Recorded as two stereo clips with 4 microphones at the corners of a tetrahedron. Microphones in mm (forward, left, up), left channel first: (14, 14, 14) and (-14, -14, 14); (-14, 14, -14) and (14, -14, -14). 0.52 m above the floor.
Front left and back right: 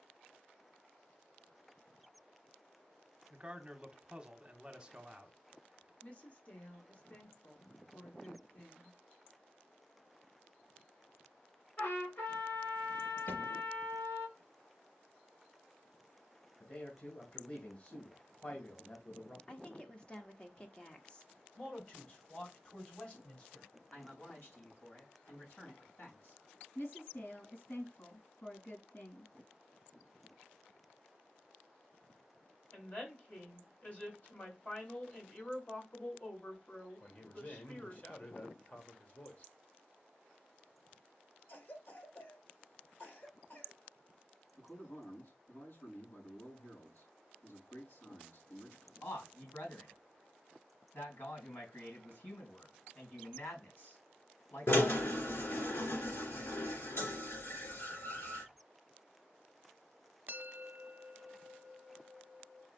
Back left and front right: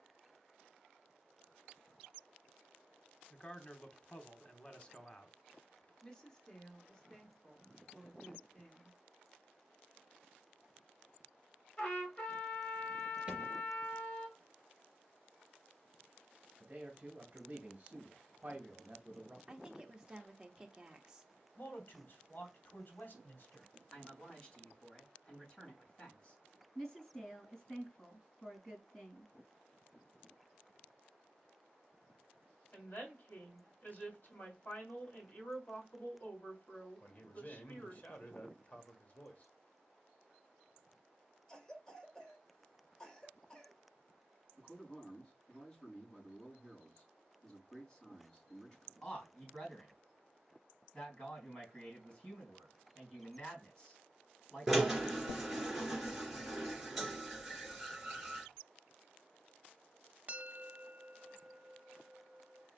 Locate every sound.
3.3 s a man speaking: straight behind, 0.9 m
6.0 s a woman speaking: 65° left, 1.5 m
11.8 s a trumpet: 70° left, 3 m
13.3 s a thud: 20° left, 3.5 m
16.6 s a man speaking: straight ahead, 1.6 m
19.5 s a woman speaking: 10° left, 1.1 m
21.6 s a man speaking: 105° left, 2.5 m
23.9 s a man speaking: 70° left, 4 m
26.8 s a woman speaking: 70° left, 4 m
32.7 s a woman speaking: 95° left, 2.5 m
37.0 s a man speaking: 90° left, 1.5 m
41.5 s a cough: 65° left, 1.8 m
44.6 s a man speaking: 60° left, 4 m
49.0 s a man speaking: 65° left, 4.5 m
54.7 s a drill: 40° left, 2.5 m
60.3 s a bell: 90° right, 0.9 m